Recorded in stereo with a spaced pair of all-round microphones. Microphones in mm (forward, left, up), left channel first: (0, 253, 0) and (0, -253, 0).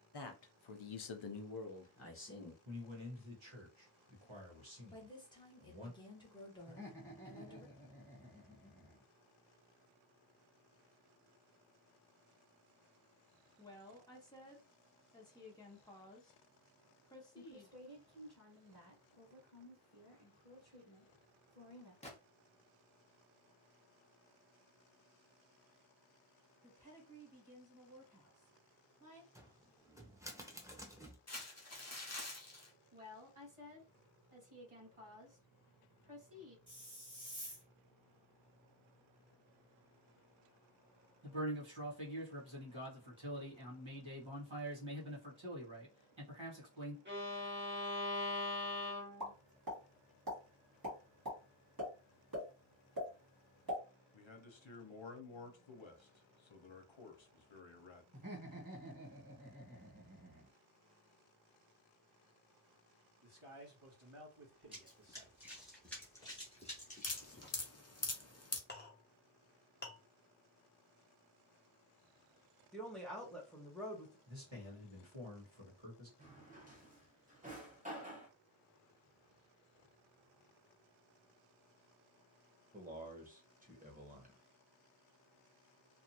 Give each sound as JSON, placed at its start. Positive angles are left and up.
{"t": 0.1, "sound": "a man speaking", "side_deg": 50, "distance_m": 0.8}
{"t": 2.6, "sound": "a man speaking", "side_deg": -65, "distance_m": 1.3}
{"t": 4.9, "sound": "a woman speaking", "side_deg": 10, "distance_m": 1.1}
{"t": 6.7, "sound": "laughter", "side_deg": 5, "distance_m": 0.8}
{"t": 13.6, "sound": "a woman speaking", "side_deg": 10, "distance_m": 0.7}
{"t": 17.4, "sound": "a woman speaking", "side_deg": -30, "distance_m": 1.1}
{"t": 22.0, "sound": "a gunshot", "side_deg": 15, "distance_m": 0.8}
{"t": 26.6, "sound": "a woman speaking", "side_deg": -35, "distance_m": 1.3}
{"t": 29.4, "sound": "a cupboard door", "side_deg": -5, "distance_m": 0.6}
{"t": 31.3, "sound": "crumpling", "side_deg": 30, "distance_m": 0.9}
{"t": 32.9, "sound": "a woman speaking", "side_deg": -85, "distance_m": 1.4}
{"t": 36.7, "sound": "a hiss", "side_deg": -50, "distance_m": 1.8}
{"t": 41.2, "sound": "a man speaking", "side_deg": -65, "distance_m": 1.6}
{"t": 47.0, "sound": "a violin", "side_deg": -20, "distance_m": 1.0}
{"t": 49.2, "sound": "a pop", "side_deg": -45, "distance_m": 1.5}
{"t": 54.1, "sound": "a man speaking", "side_deg": 65, "distance_m": 0.8}
{"t": 58.1, "sound": "laughter", "side_deg": -40, "distance_m": 1.3}
{"t": 63.2, "sound": "a man speaking", "side_deg": -75, "distance_m": 1.4}
{"t": 64.7, "sound": "running footsteps", "side_deg": -10, "distance_m": 1.7}
{"t": 67.0, "sound": "dripping", "side_deg": 30, "distance_m": 0.7}
{"t": 68.7, "sound": "a clink", "side_deg": 20, "distance_m": 0.7}
{"t": 72.7, "sound": "a woman speaking", "side_deg": 0, "distance_m": 1.3}
{"t": 74.3, "sound": "a man speaking", "side_deg": -60, "distance_m": 1.4}
{"t": 76.2, "sound": "a drawer", "side_deg": -15, "distance_m": 0.9}
{"t": 82.7, "sound": "a man speaking", "side_deg": -15, "distance_m": 0.8}